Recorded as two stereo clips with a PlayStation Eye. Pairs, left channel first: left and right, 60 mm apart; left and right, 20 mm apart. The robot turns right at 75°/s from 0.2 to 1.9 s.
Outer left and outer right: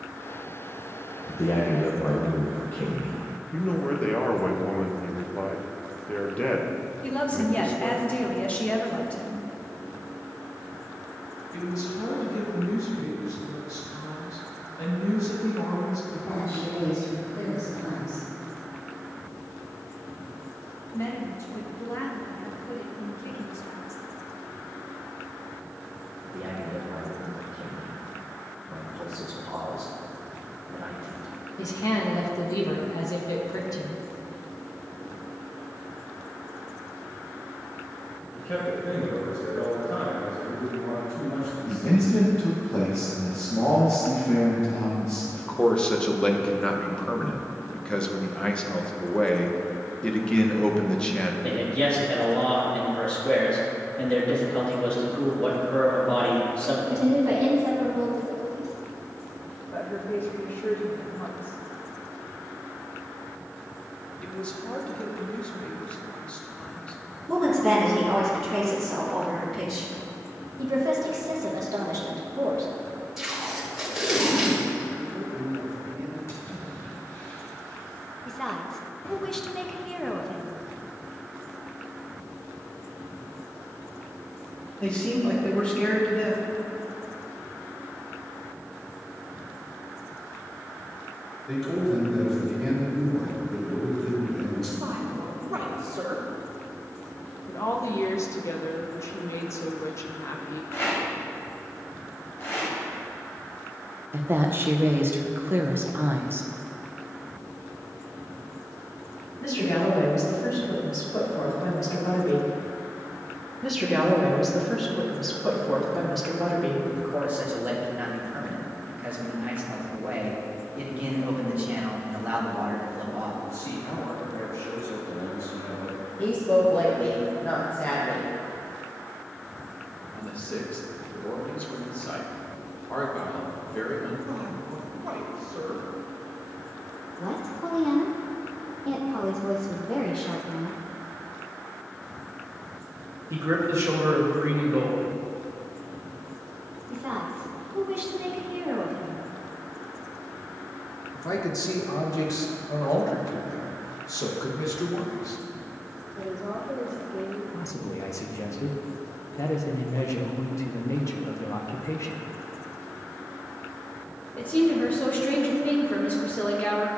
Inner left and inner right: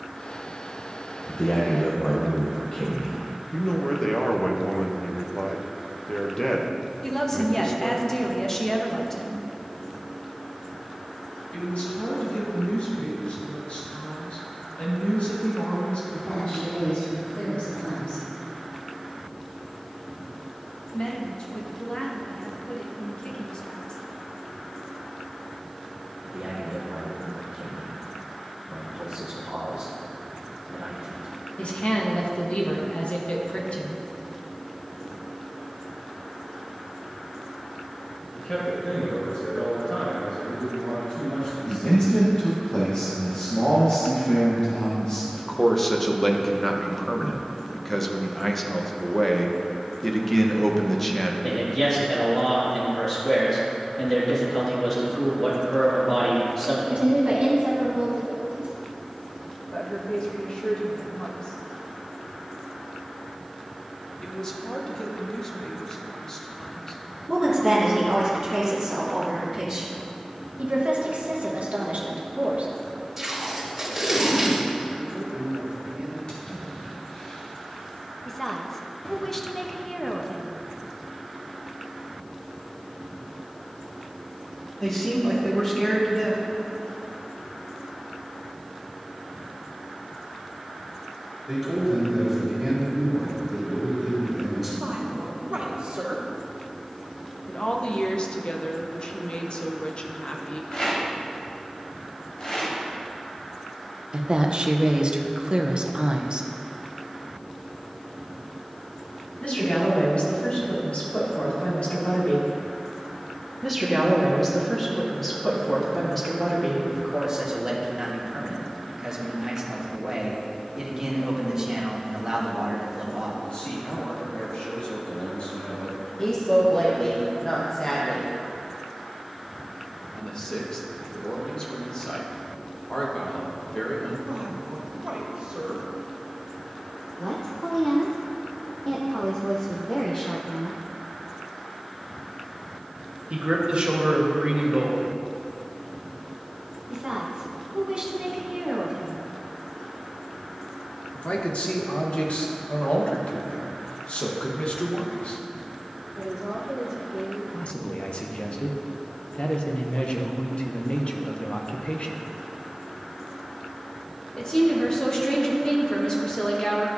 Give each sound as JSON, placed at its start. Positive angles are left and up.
{"t": 1.3, "sound": "a man speaking", "azimuth_deg": 95, "distance_m": 0.6}
{"t": 3.5, "sound": "a man speaking", "side_deg": 25, "distance_m": 0.6}
{"t": 7.0, "sound": "a woman speaking", "side_deg": 20, "distance_m": 0.8}
{"t": 11.5, "sound": "a woman speaking", "side_deg": 80, "distance_m": 1.8}
{"t": 16.1, "sound": "a woman speaking", "side_deg": 85, "distance_m": 2.5}
{"t": 20.9, "sound": "a woman speaking", "side_deg": 50, "distance_m": 1.1}
{"t": 26.2, "sound": "a man speaking", "side_deg": -40, "distance_m": 1.2}
{"t": 31.6, "sound": "a woman speaking", "side_deg": 75, "distance_m": 1.1}
{"t": 38.3, "sound": "a man speaking", "side_deg": 80, "distance_m": 1.5}
{"t": 41.6, "sound": "a man speaking", "side_deg": 55, "distance_m": 1.0}
{"t": 45.3, "sound": "a man speaking", "side_deg": 15, "distance_m": 0.8}
{"t": 51.4, "sound": "a man speaking", "side_deg": 20, "distance_m": 2.5}
{"t": 56.9, "sound": "a woman speaking", "side_deg": -85, "distance_m": 1.3}
{"t": 59.7, "sound": "a woman speaking", "side_deg": 35, "distance_m": 1.4}
{"t": 64.2, "sound": "a woman speaking", "side_deg": 20, "distance_m": 1.1}
{"t": 67.3, "sound": "a woman speaking", "side_deg": 0, "distance_m": 1.9}
{"t": 70.6, "sound": "a woman speaking", "side_deg": -80, "distance_m": 1.1}
{"t": 73.2, "sound": "tape being pulled", "side_deg": -10, "distance_m": 2.5}
{"t": 75.0, "sound": "a man speaking", "side_deg": -65, "distance_m": 1.7}
{"t": 76.3, "sound": "a splash", "side_deg": 55, "distance_m": 2.5}
{"t": 78.2, "sound": "a woman speaking", "side_deg": 10, "distance_m": 0.7}
{"t": 84.8, "sound": "a man speaking", "side_deg": 20, "distance_m": 1.7}
{"t": 91.5, "sound": "a man speaking", "side_deg": 5, "distance_m": 2.5}
{"t": 94.8, "sound": "a woman speaking", "side_deg": -70, "distance_m": 1.5}
{"t": 97.5, "sound": "a woman speaking", "side_deg": 50, "distance_m": 0.7}
{"t": 100.7, "sound": "a rattle", "side_deg": 45, "distance_m": 1.5}
{"t": 104.1, "sound": "a woman speaking", "side_deg": -40, "distance_m": 0.6}
{"t": 109.4, "sound": "a woman speaking", "side_deg": 70, "distance_m": 1.9}
{"t": 113.6, "sound": "a woman speaking", "side_deg": 0, "distance_m": 1.3}
{"t": 116.9, "sound": "a man speaking", "side_deg": -25, "distance_m": 1.3}
{"t": 123.4, "sound": "a man speaking", "side_deg": 70, "distance_m": 2.5}
{"t": 126.2, "sound": "a woman speaking", "side_deg": 30, "distance_m": 1.2}
{"t": 130.1, "sound": "a man speaking", "side_deg": 30, "distance_m": 1.4}
{"t": 134.3, "sound": "a woman speaking", "side_deg": -80, "distance_m": 1.5}
{"t": 137.2, "sound": "a woman speaking", "side_deg": 25, "distance_m": 0.6}
{"t": 143.3, "sound": "a man speaking", "side_deg": -55, "distance_m": 1.2}
{"t": 146.9, "sound": "a woman speaking", "side_deg": -50, "distance_m": 2.0}
{"t": 151.1, "sound": "a man speaking", "side_deg": 75, "distance_m": 1.0}
{"t": 156.2, "sound": "a woman speaking", "side_deg": -5, "distance_m": 1.0}
{"t": 157.5, "sound": "a man speaking", "side_deg": 55, "distance_m": 0.6}
{"t": 164.4, "sound": "a woman speaking", "side_deg": 30, "distance_m": 1.4}